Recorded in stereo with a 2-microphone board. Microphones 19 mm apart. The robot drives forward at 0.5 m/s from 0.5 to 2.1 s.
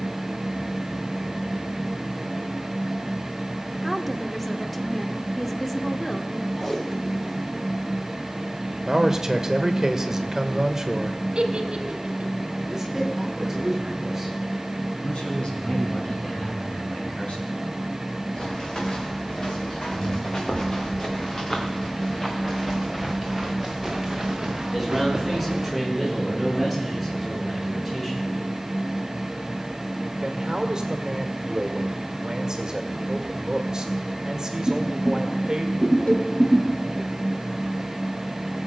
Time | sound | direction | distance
3.8 | a woman speaking | centre (ahead or behind) | 1.0 m
6.6 | tape being pulled | 15° left (ahead or behind) | 1.7 m
8.9 | a man speaking | 30° right (ahead or behind) | 1.2 m
11.3 | a giggle | 60° right (ahead or behind) | 1.1 m
12.7 | a man speaking | 20° right (ahead or behind) | 5 m
15.0 | a man speaking | 75° left (ahead or behind) | 4 m
18.3 | running footsteps | 45° left (ahead or behind) | 4 m
24.7 | a man speaking | 5° left (ahead or behind) | 7 m
30.2 | a man speaking | 45° right (ahead or behind) | 1.6 m
34.7 | boiling | 60° left (ahead or behind) | 2.5 m
36.1 | a cowbell | 50° left (ahead or behind) | 1.4 m